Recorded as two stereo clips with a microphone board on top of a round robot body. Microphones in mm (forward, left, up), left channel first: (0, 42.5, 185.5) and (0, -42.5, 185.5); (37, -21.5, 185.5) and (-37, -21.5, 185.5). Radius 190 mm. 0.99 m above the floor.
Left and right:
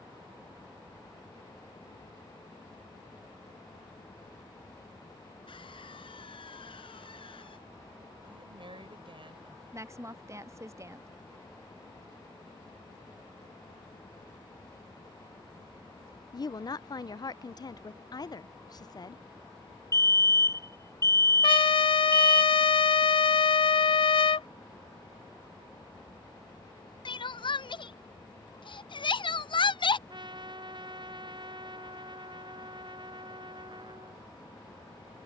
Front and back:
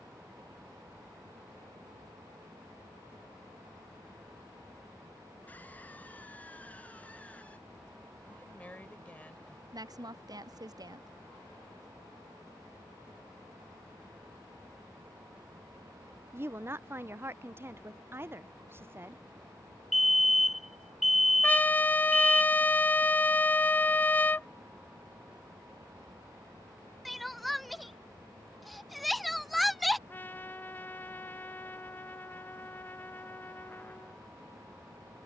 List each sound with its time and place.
5.5 s a scream: 70° left; by 7.6 s 75° left
8.2 s a woman speaking: 70° right
9.7 s a woman speaking: 145° right
16.3 s a woman speaking: 125° left
19.9 s a fire alarm: 95° left
21.4 s a trumpet: 70° left
27.1 s crying: 90° left
30.1 s a trumpet: 65° right